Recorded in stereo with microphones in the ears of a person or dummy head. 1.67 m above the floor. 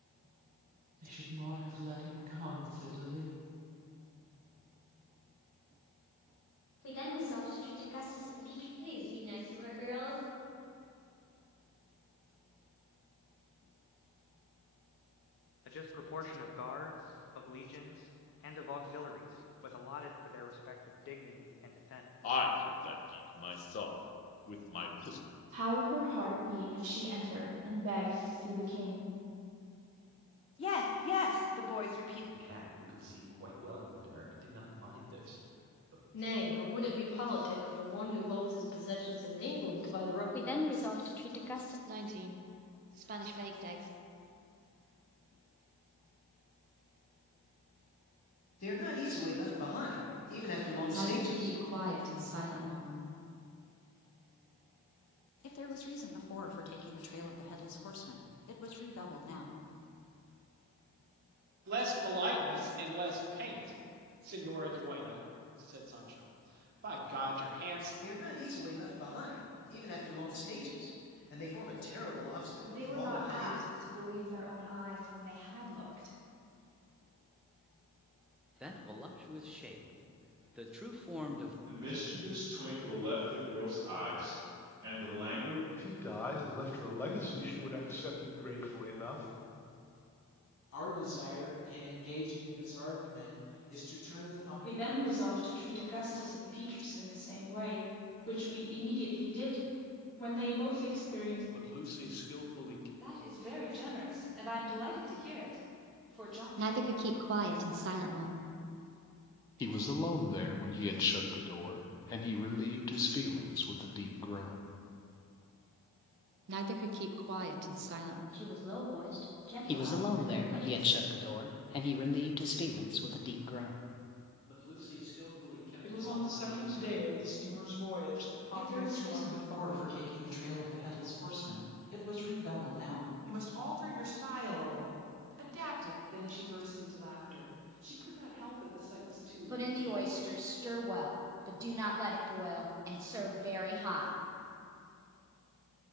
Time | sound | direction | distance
1.0 | a woman speaking | 40° right (ahead or behind) | 1.3 m
6.8 | a woman speaking | 75° left (ahead or behind) | 1.8 m
8.8 | a woman speaking | 35° right (ahead or behind) | 2 m
15.7 | a man speaking | 60° left (ahead or behind) | 0.7 m
22.2 | a man speaking | 40° left (ahead or behind) | 0.8 m
25.5 | a woman speaking | 45° right (ahead or behind) | 0.8 m
30.6 | a woman speaking | 35° left (ahead or behind) | 0.6 m
32.3 | a man speaking | 60° right (ahead or behind) | 1.1 m
36.1 | a woman speaking | 60° left (ahead or behind) | 1.1 m
40.3 | a woman speaking | 15° left (ahead or behind) | 0.5 m
41.9 | a woman speaking | 50° right (ahead or behind) | 0.6 m
48.6 | a man speaking | 50° left (ahead or behind) | 1.1 m
50.9 | a woman speaking | 65° right (ahead or behind) | 1.0 m
55.4 | a woman speaking | 75° left (ahead or behind) | 0.7 m
61.7 | a man speaking | 55° right (ahead or behind) | 0.9 m
68.0 | a man speaking | 60° left (ahead or behind) | 1.3 m
72.6 | a woman speaking | 50° right (ahead or behind) | 1.1 m
78.6 | a man speaking | 5° right (ahead or behind) | 0.5 m
81.7 | a man speaking | 25° right (ahead or behind) | 1.4 m
85.8 | a man speaking | 15° left (ahead or behind) | 0.8 m
90.7 | a woman speaking | 75° left (ahead or behind) | 1.9 m
94.6 | a woman speaking | 20° left (ahead or behind) | 1.9 m
101.5 | a man speaking | 55° left (ahead or behind) | 0.9 m
103.0 | a woman speaking | centre (ahead or behind) | 1.8 m
106.6 | a woman speaking | 60° right (ahead or behind) | 0.5 m
109.6 | a man speaking | 20° left (ahead or behind) | 0.5 m
116.5 | a woman speaking | 60° right (ahead or behind) | 0.6 m
118.3 | a woman speaking | 15° left (ahead or behind) | 1.3 m
119.7 | a man speaking | 25° left (ahead or behind) | 0.6 m
124.5 | a man speaking | 65° left (ahead or behind) | 1.8 m
125.8 | a woman speaking | 40° left (ahead or behind) | 1.3 m
128.6 | a woman speaking | 55° left (ahead or behind) | 1.9 m
133.2 | a woman speaking | 60° right (ahead or behind) | 1.0 m
136.1 | a woman speaking | 30° right (ahead or behind) | 0.9 m
139.5 | a woman speaking | 15° right (ahead or behind) | 0.8 m